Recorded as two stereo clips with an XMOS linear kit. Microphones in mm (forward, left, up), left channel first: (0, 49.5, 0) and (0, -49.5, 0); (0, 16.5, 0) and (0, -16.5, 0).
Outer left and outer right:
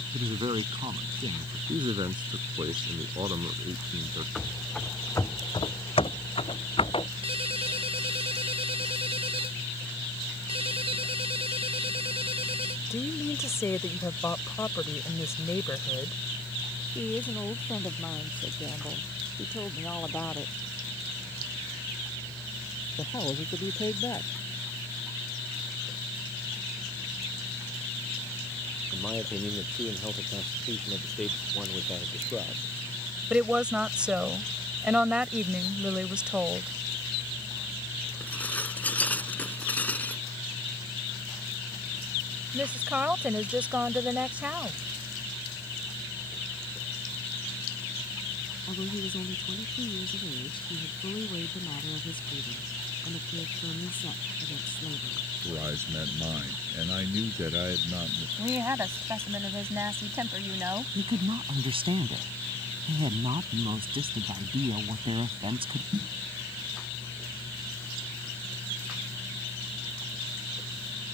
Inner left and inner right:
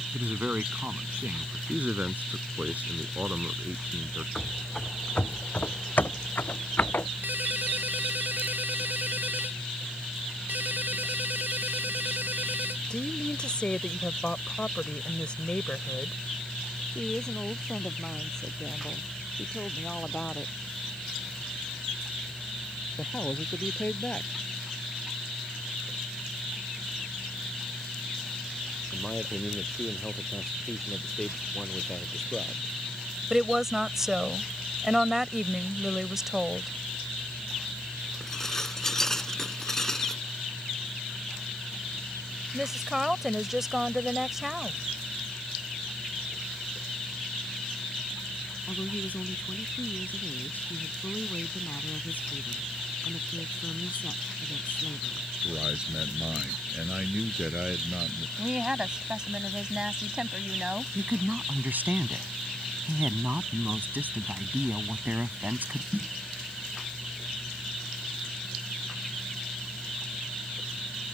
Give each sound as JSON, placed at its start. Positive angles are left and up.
{"t": 0.1, "sound": "a man speaking", "side_deg": -65}
{"t": 1.7, "sound": "a man speaking", "side_deg": -55}
{"t": 4.3, "sound": "running footsteps", "side_deg": 0}
{"t": 7.2, "sound": "a ringtone", "side_deg": -80}
{"t": 12.9, "sound": "a woman speaking", "side_deg": 30}
{"t": 16.9, "sound": "a woman speaking", "side_deg": 20}
{"t": 23.0, "sound": "a man speaking", "side_deg": 40}
{"t": 28.9, "sound": "a man speaking", "side_deg": 5}
{"t": 33.3, "sound": "a woman speaking", "side_deg": -10}
{"t": 38.2, "sound": "dishes clattering", "side_deg": 15}
{"t": 42.5, "sound": "a woman speaking", "side_deg": -15}
{"t": 48.7, "sound": "a woman speaking", "side_deg": 60}
{"t": 55.4, "sound": "a man speaking", "side_deg": -30}
{"t": 58.4, "sound": "a woman speaking", "side_deg": -25}
{"t": 61.0, "sound": "a woman speaking", "side_deg": -65}
{"t": 65.9, "sound": "a snare drum", "side_deg": -55}